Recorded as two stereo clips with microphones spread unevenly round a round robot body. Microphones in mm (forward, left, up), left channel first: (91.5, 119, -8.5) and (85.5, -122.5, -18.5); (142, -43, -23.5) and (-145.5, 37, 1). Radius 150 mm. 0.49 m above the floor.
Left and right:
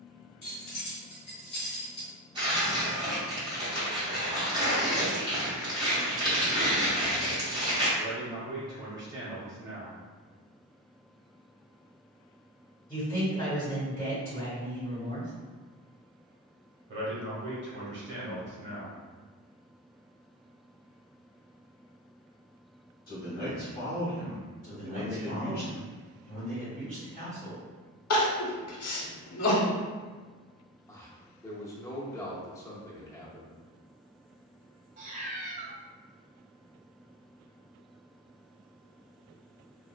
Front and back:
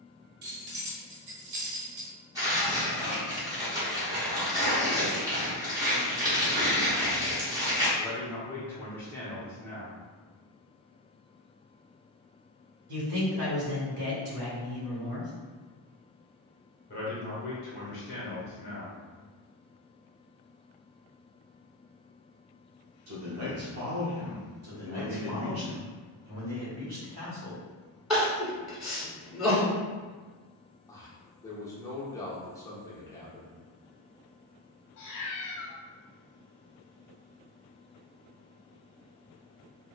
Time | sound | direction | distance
0.4 | keys jangling | 145° left | 1.2 m
2.4 | tearing paper | 120° right | 0.9 m
8.0 | a man speaking | 75° right | 0.7 m
12.9 | a man speaking | 160° left | 2.0 m
16.9 | a man speaking | 65° right | 1.4 m
23.1 | a man speaking | 140° left | 1.0 m
24.6 | a man speaking | 165° left | 1.8 m
28.1 | crying | 80° left | 0.8 m
30.9 | a man speaking | 25° left | 0.7 m
35.0 | a cat meowing | 55° right | 1.1 m